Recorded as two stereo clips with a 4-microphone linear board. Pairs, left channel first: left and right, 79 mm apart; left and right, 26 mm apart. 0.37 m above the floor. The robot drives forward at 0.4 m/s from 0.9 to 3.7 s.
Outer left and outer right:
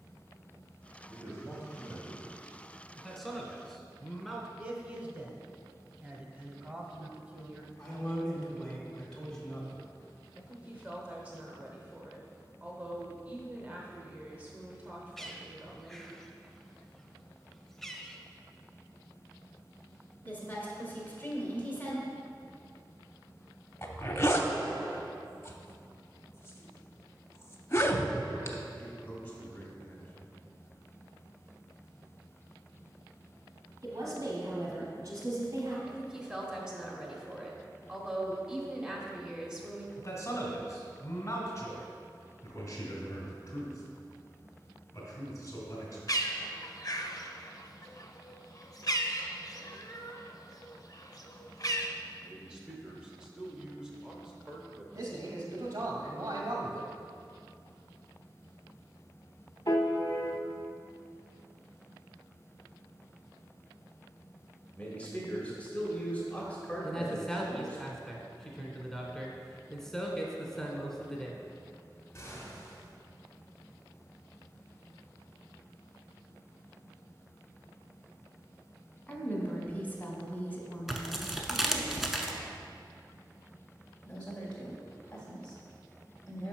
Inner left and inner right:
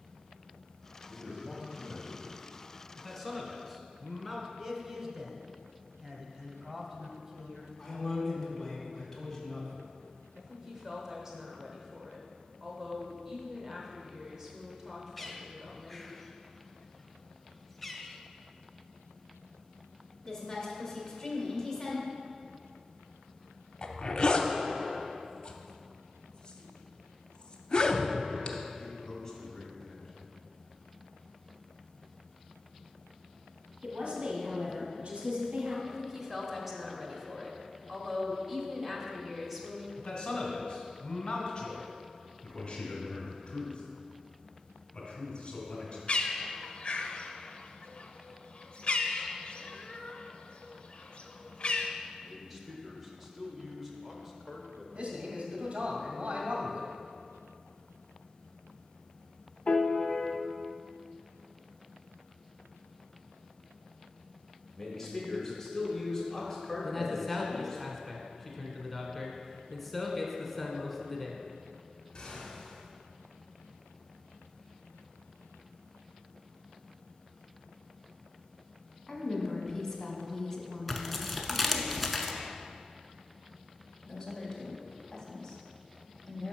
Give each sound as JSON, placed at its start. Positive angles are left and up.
{"t": 1.1, "sound": "a man speaking", "side_deg": -30, "distance_m": 1.8}
{"t": 3.0, "sound": "a man speaking", "side_deg": 0, "distance_m": 1.0}
{"t": 4.6, "sound": "a man speaking", "side_deg": -20, "distance_m": 0.8}
{"t": 7.8, "sound": "a man speaking", "side_deg": 5, "distance_m": 1.9}
{"t": 10.4, "sound": "a woman speaking", "side_deg": -20, "distance_m": 0.8}
{"t": 15.2, "sound": "a bird", "side_deg": 5, "distance_m": 0.6}
{"t": 20.2, "sound": "a woman speaking", "side_deg": 20, "distance_m": 1.7}
{"t": 23.8, "sound": "a zipper", "side_deg": 35, "distance_m": 0.6}
{"t": 28.8, "sound": "a man speaking", "side_deg": 15, "distance_m": 2.0}
{"t": 33.8, "sound": "a woman speaking", "side_deg": -60, "distance_m": 1.8}
{"t": 35.9, "sound": "a woman speaking", "side_deg": -10, "distance_m": 1.2}
{"t": 40.0, "sound": "a man speaking", "side_deg": 40, "distance_m": 1.7}
{"t": 42.4, "sound": "a man speaking", "side_deg": 35, "distance_m": 1.6}
{"t": 46.1, "sound": "a bird", "side_deg": 50, "distance_m": 0.5}
{"t": 52.2, "sound": "a man speaking", "side_deg": -10, "distance_m": 0.8}
{"t": 55.0, "sound": "a man speaking", "side_deg": -60, "distance_m": 1.7}
{"t": 59.7, "sound": "a piano", "side_deg": 55, "distance_m": 0.7}
{"t": 64.8, "sound": "a man speaking", "side_deg": 20, "distance_m": 1.2}
{"t": 66.8, "sound": "a man speaking", "side_deg": 5, "distance_m": 0.9}
{"t": 72.1, "sound": "an explosion", "side_deg": 35, "distance_m": 1.8}
{"t": 79.1, "sound": "a woman speaking", "side_deg": 25, "distance_m": 1.3}
{"t": 80.9, "sound": "tearing paper", "side_deg": -5, "distance_m": 0.6}
{"t": 84.0, "sound": "a woman speaking", "side_deg": 10, "distance_m": 1.6}